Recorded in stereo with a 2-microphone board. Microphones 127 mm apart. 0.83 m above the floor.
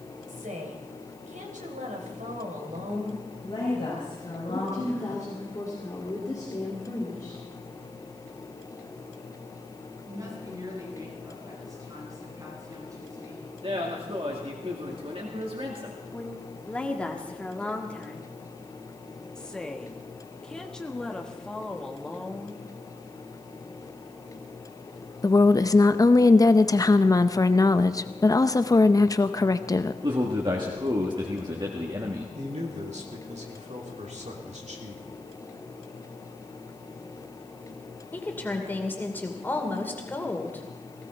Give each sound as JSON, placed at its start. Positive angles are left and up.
{"t": 0.3, "sound": "a woman speaking", "side_deg": -80, "distance_m": 3.0}
{"t": 2.8, "sound": "a woman speaking", "side_deg": 40, "distance_m": 5.5}
{"t": 4.5, "sound": "a woman speaking", "side_deg": 30, "distance_m": 2.5}
{"t": 10.1, "sound": "a woman speaking", "side_deg": -25, "distance_m": 9.5}
{"t": 13.6, "sound": "a man speaking", "side_deg": -45, "distance_m": 2.0}
{"t": 16.1, "sound": "a woman speaking", "side_deg": 10, "distance_m": 1.5}
{"t": 19.4, "sound": "a woman speaking", "side_deg": 5, "distance_m": 1.5}
{"t": 25.2, "sound": "a woman speaking", "side_deg": 30, "distance_m": 0.6}
{"t": 30.0, "sound": "a man speaking", "side_deg": -35, "distance_m": 1.6}
{"t": 32.4, "sound": "a man speaking", "side_deg": -60, "distance_m": 3.0}
{"t": 38.1, "sound": "a woman speaking", "side_deg": 15, "distance_m": 2.5}